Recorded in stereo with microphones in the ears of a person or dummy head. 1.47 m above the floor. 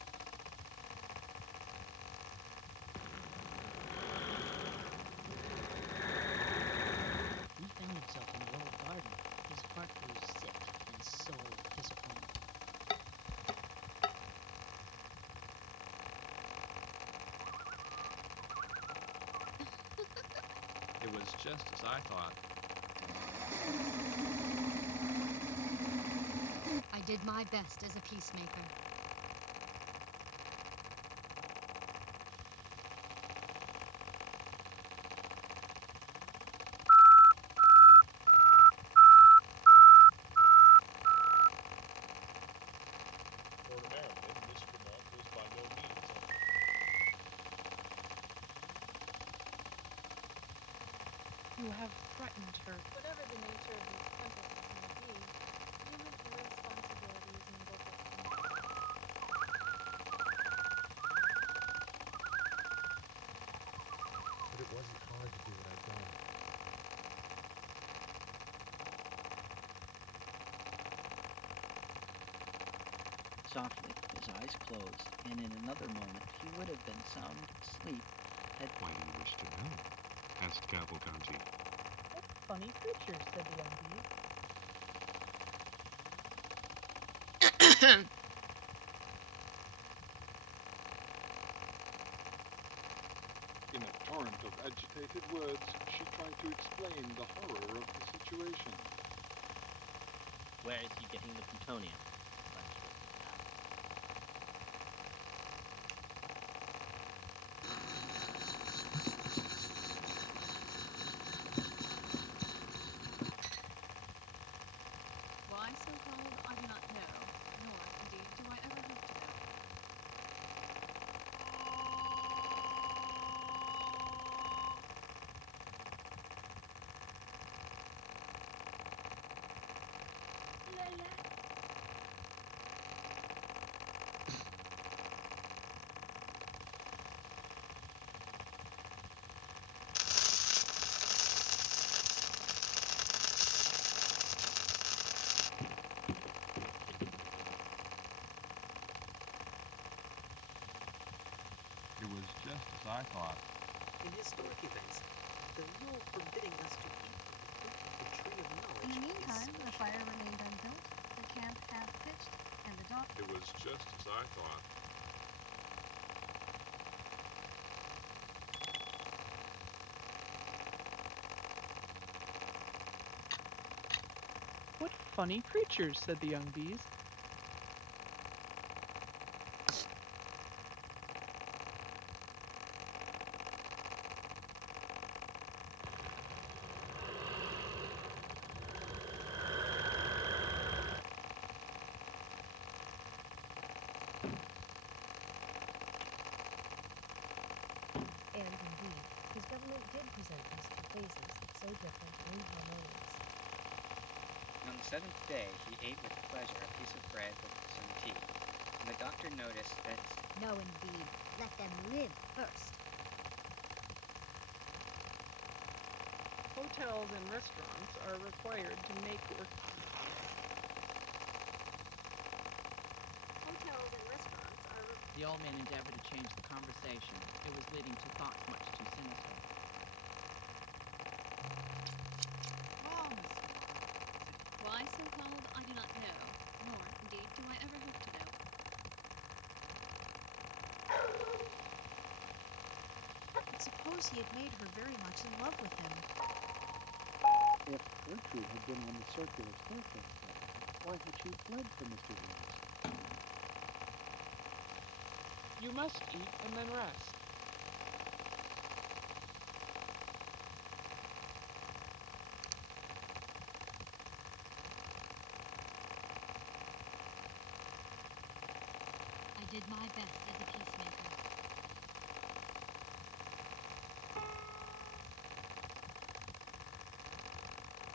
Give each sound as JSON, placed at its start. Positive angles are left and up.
{"t": 3.0, "sound": "breathing", "side_deg": 15}
{"t": 7.6, "sound": "a man speaking", "side_deg": -20}
{"t": 12.3, "sound": "dishes clattering", "side_deg": 25}
{"t": 17.4, "sound": "a bird", "side_deg": -40}
{"t": 19.6, "sound": "a giggle", "side_deg": 80}
{"t": 21.0, "sound": "a man speaking", "side_deg": 75}
{"t": 23.0, "sound": "sawing", "side_deg": -15}
{"t": 26.9, "sound": "a woman speaking", "side_deg": -80}
{"t": 36.9, "sound": "a siren", "side_deg": -10}
{"t": 43.7, "sound": "a man speaking", "side_deg": 50}
{"t": 46.3, "sound": "an alarm", "side_deg": -70}
{"t": 51.6, "sound": "a woman speaking", "side_deg": -10}
{"t": 52.9, "sound": "a woman speaking", "side_deg": 20}
{"t": 58.3, "sound": "a bird", "side_deg": -55}
{"t": 64.5, "sound": "a man speaking", "side_deg": 55}
{"t": 73.5, "sound": "a man speaking", "side_deg": 5}
{"t": 78.8, "sound": "a man speaking", "side_deg": -20}
{"t": 82.1, "sound": "a woman speaking", "side_deg": -10}
{"t": 87.4, "sound": "throat clearing", "side_deg": -75}
{"t": 93.7, "sound": "a man speaking", "side_deg": -10}
{"t": 100.6, "sound": "a man speaking", "side_deg": -5}
{"t": 105.9, "sound": "a finger snap", "side_deg": -65}
{"t": 107.6, "sound": "scissors", "side_deg": 20}
{"t": 113.4, "sound": "a clink", "side_deg": -70}
{"t": 115.5, "sound": "a woman speaking", "side_deg": 80}
{"t": 121.3, "sound": "singing", "side_deg": 25}
{"t": 130.7, "sound": "a child speaking", "side_deg": -35}
{"t": 134.3, "sound": "a snare drum", "side_deg": -75}
{"t": 139.9, "sound": "frying", "side_deg": 80}
{"t": 145.6, "sound": "footsteps", "side_deg": 40}
{"t": 152.0, "sound": "a man speaking", "side_deg": -5}
{"t": 154.0, "sound": "a man speaking", "side_deg": 60}
{"t": 158.8, "sound": "a woman speaking", "side_deg": 70}
{"t": 163.2, "sound": "a man speaking", "side_deg": 75}
{"t": 168.5, "sound": "a bicycle bell", "side_deg": -5}
{"t": 173.3, "sound": "a camera shutter", "side_deg": 20}
{"t": 174.8, "sound": "a woman speaking", "side_deg": -10}
{"t": 179.7, "sound": "writing", "side_deg": -70}
{"t": 185.8, "sound": "breathing", "side_deg": -15}
{"t": 194.2, "sound": "a cupboard door", "side_deg": 30}
{"t": 198.3, "sound": "a woman speaking", "side_deg": -45}
{"t": 204.6, "sound": "a man speaking", "side_deg": 5}
{"t": 210.3, "sound": "a woman speaking", "side_deg": 45}
{"t": 216.6, "sound": "a woman speaking", "side_deg": -10}
{"t": 219.6, "sound": "tearing paper", "side_deg": -15}
{"t": 223.4, "sound": "a woman speaking", "side_deg": 85}
{"t": 225.2, "sound": "a woman speaking", "side_deg": 70}
{"t": 231.4, "sound": "scissors", "side_deg": -70}
{"t": 232.8, "sound": "a woman speaking", "side_deg": -85}
{"t": 234.6, "sound": "a woman speaking", "side_deg": -65}
{"t": 240.9, "sound": "a dog barking", "side_deg": 60}
{"t": 243.5, "sound": "a woman speaking", "side_deg": 70}
{"t": 246.2, "sound": "a piano", "side_deg": 25}
{"t": 247.7, "sound": "a man speaking", "side_deg": -30}
{"t": 252.8, "sound": "a thud", "side_deg": 20}
{"t": 255.6, "sound": "a woman speaking", "side_deg": -25}
{"t": 262.4, "sound": "a finger snap", "side_deg": -75}
{"t": 269.4, "sound": "a woman speaking", "side_deg": 35}
{"t": 274.1, "sound": "a piano", "side_deg": -75}